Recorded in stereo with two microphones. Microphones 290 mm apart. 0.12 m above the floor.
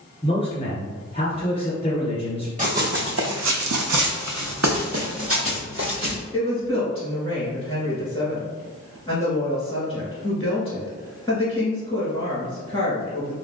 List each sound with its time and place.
0.2 s a man speaking: 20° left (ahead or behind), 1.9 m
2.6 s running footsteps: 30° right (ahead or behind), 0.7 m; by 6.2 s 40° right (ahead or behind), 1.5 m
6.3 s a woman speaking: 20° left (ahead or behind), 1.4 m